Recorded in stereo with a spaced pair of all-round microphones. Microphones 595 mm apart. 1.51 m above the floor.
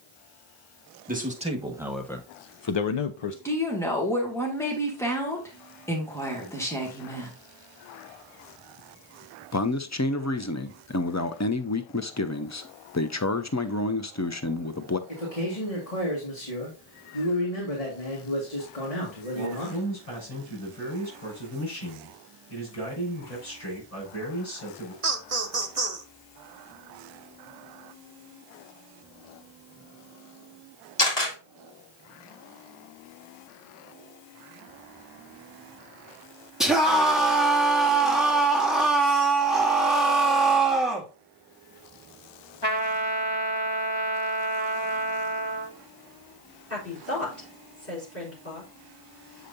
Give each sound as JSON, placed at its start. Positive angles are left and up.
{"t": 1.1, "sound": "a man speaking", "side_deg": -15, "distance_m": 1.9}
{"t": 3.5, "sound": "a woman speaking", "side_deg": 5, "distance_m": 2.0}
{"t": 9.5, "sound": "a man speaking", "side_deg": 30, "distance_m": 0.7}
{"t": 15.1, "sound": "a man speaking", "side_deg": 75, "distance_m": 2.0}
{"t": 19.3, "sound": "a man speaking", "side_deg": 70, "distance_m": 6.0}
{"t": 25.0, "sound": "laughter", "side_deg": -65, "distance_m": 1.1}
{"t": 31.0, "sound": "a camera shutter", "side_deg": 45, "distance_m": 3.0}
{"t": 36.6, "sound": "a scream", "side_deg": 0, "distance_m": 2.5}
{"t": 42.6, "sound": "a trumpet", "side_deg": 45, "distance_m": 1.3}
{"t": 46.7, "sound": "a woman speaking", "side_deg": 20, "distance_m": 4.0}